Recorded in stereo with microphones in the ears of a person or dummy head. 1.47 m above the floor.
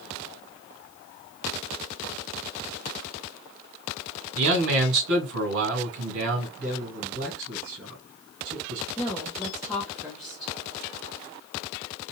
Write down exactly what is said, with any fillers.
The young man stood for a while, looking down down at the blacksmith shop. Chip was... No, let's talk first.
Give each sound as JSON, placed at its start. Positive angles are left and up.
{"t": 4.3, "sound": "a man speaking", "side_deg": -75, "distance_m": 1.9}
{"t": 6.6, "sound": "a man speaking", "side_deg": -75, "distance_m": 1.7}
{"t": 9.0, "sound": "a woman speaking", "side_deg": 0, "distance_m": 0.6}